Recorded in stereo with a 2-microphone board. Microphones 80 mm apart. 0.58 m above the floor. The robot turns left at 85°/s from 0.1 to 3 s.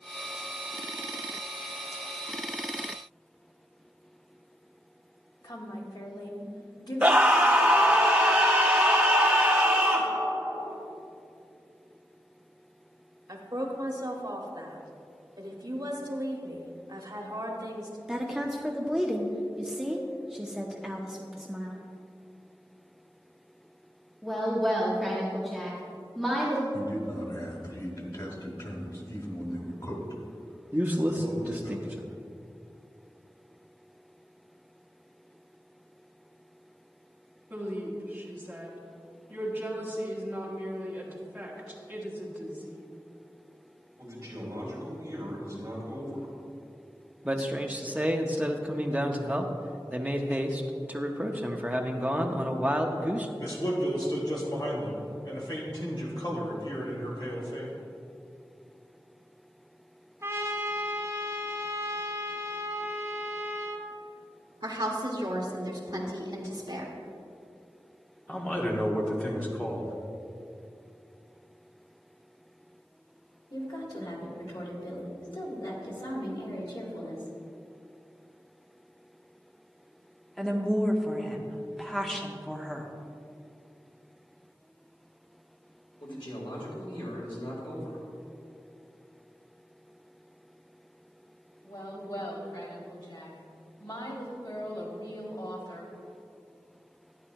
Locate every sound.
5.4 s a woman speaking: 55° left (ahead or behind), 1.3 m
7.0 s a scream: 15° right (ahead or behind), 1.2 m
13.3 s a woman speaking: 50° right (ahead or behind), 1.2 m
18.1 s a woman speaking: 5° right (ahead or behind), 0.6 m
24.2 s a woman speaking: 5° left (ahead or behind), 1.2 m
26.7 s a man speaking: 50° left (ahead or behind), 1.8 m
30.7 s a man speaking: 20° right (ahead or behind), 0.6 m
37.5 s a woman speaking: 20° right (ahead or behind), 1.3 m
44.0 s a man speaking: 35° right (ahead or behind), 3 m
47.2 s a man speaking: 15° right (ahead or behind), 0.6 m
53.4 s a man speaking: 55° left (ahead or behind), 2.5 m
60.2 s a trumpet: 30° right (ahead or behind), 0.6 m
64.6 s a woman speaking: 55° right (ahead or behind), 1.2 m
68.3 s a man speaking: 15° left (ahead or behind), 1.1 m
73.5 s a woman speaking: 60° left (ahead or behind), 1.9 m
80.4 s a woman speaking: 5° left (ahead or behind), 0.9 m
86.0 s a man speaking: 70° left (ahead or behind), 2.5 m
91.6 s a woman speaking: 65° left (ahead or behind), 2.5 m